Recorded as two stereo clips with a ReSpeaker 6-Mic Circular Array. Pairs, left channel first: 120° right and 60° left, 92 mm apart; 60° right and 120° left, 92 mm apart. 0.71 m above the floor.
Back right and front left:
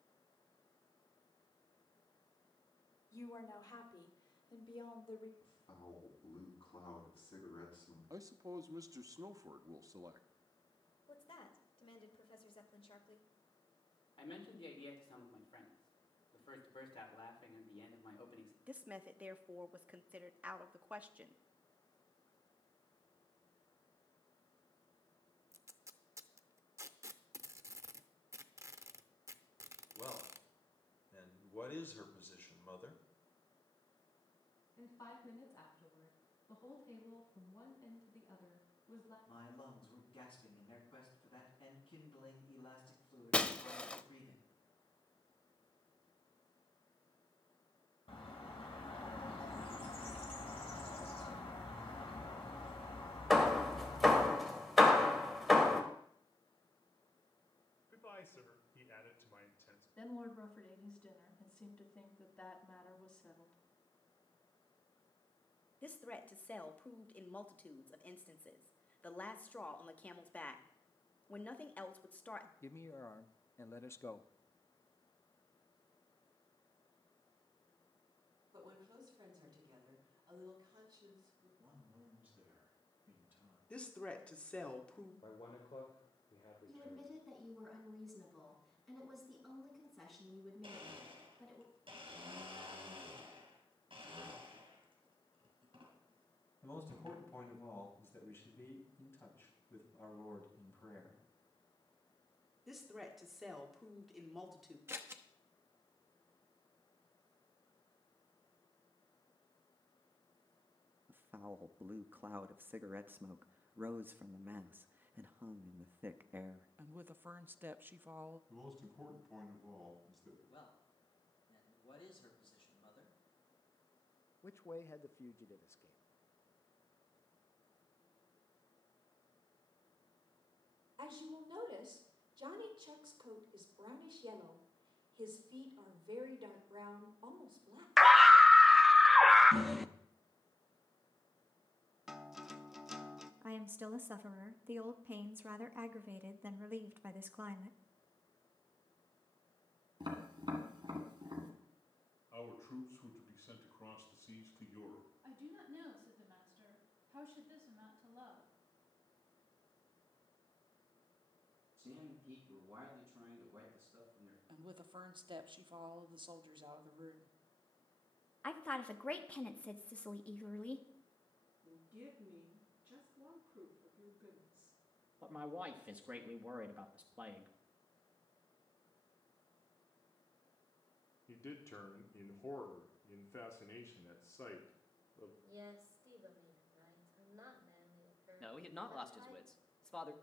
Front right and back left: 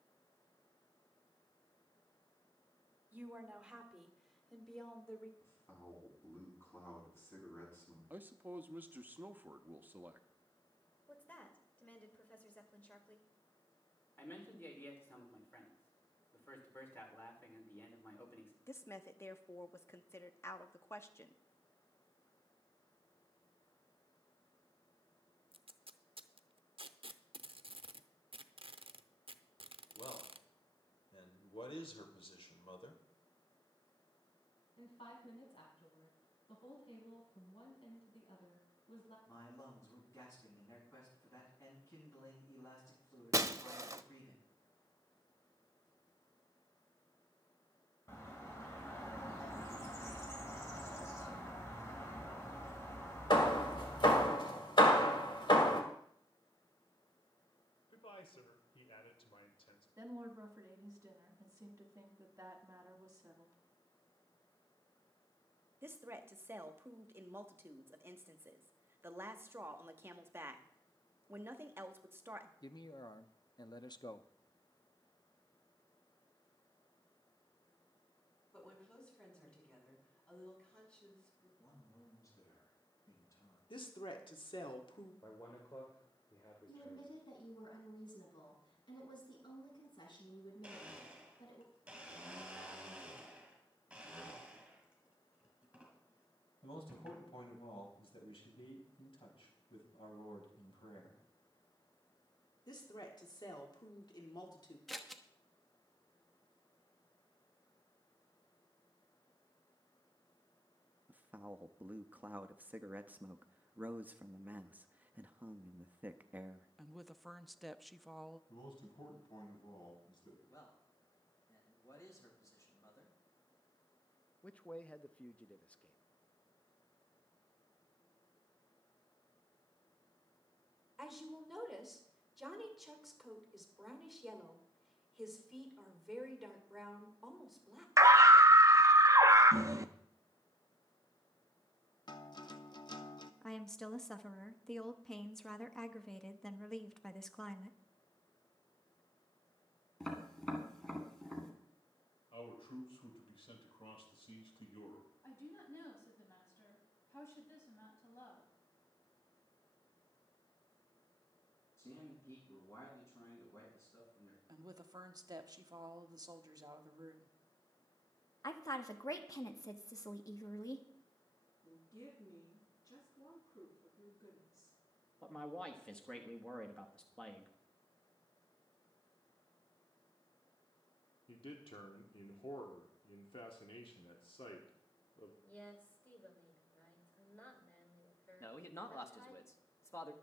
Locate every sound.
3.1 s a woman speaking: 170° right, 1.9 m; by 5.3 s 135° right, 2 m
5.4 s a man speaking: 125° right, 6.5 m
8.1 s a man speaking: 65° left, 0.8 m
11.1 s a woman speaking: 135° right, 2 m
14.2 s a man speaking: 125° right, 3 m
18.7 s a woman speaking: 10° right, 0.9 m
25.5 s tape being pulled: 115° left, 0.6 m
29.9 s a man speaking: 50° right, 2.5 m
34.8 s a woman speaking: 70° right, 5 m
39.3 s a man speaking: 115° right, 7 m
43.3 s breaking glass: 165° left, 0.6 m
48.1 s a bird: 120° right, 3 m
53.3 s hammering: 30° right, 2 m
57.9 s a man speaking: 55° right, 2 m
60.0 s a woman speaking: 175° left, 1.5 m
65.8 s a woman speaking: 175° left, 1.1 m
72.6 s a man speaking: 70° right, 0.7 m
78.5 s a woman speaking: 20° left, 5.5 m
81.6 s a man speaking: 10° right, 8 m
83.7 s a woman speaking: 45° right, 1.5 m
85.2 s a man speaking: 110° right, 2 m
86.7 s a woman speaking: 30° right, 6.5 m
90.6 s a blender: 40° left, 3.5 m
96.6 s a man speaking: 55° right, 5 m
102.7 s a woman speaking: 30° right, 2.0 m
104.9 s scissors: 30° left, 1.0 m
111.1 s a man speaking: 85° left, 0.7 m
116.8 s a woman speaking: 30° left, 0.5 m
118.5 s a man speaking: 30° right, 4.5 m
120.5 s a man speaking: 110° right, 4.5 m
124.4 s a man speaking: 120° right, 0.5 m
131.0 s a woman speaking: 30° left, 2.5 m
138.0 s a scream: 150° left, 0.7 m
142.1 s a guitar: 25° right, 0.7 m
143.4 s a woman speaking: 20° left, 0.8 m
150.0 s tapping: 25° left, 2.5 m
152.3 s a man speaking: 65° right, 3.5 m
155.2 s a woman speaking: straight ahead, 5 m
161.8 s a man speaking: straight ahead, 6 m
164.5 s a woman speaking: 80° left, 1.0 m
168.4 s a woman speaking: 55° right, 1.2 m
171.6 s a woman speaking: 5° right, 9 m
175.2 s a man speaking: 5° left, 1.1 m
181.3 s a man speaking: 65° right, 1.2 m
185.4 s a woman speaking: 10° left, 3 m
188.4 s a man speaking: 45° right, 1.2 m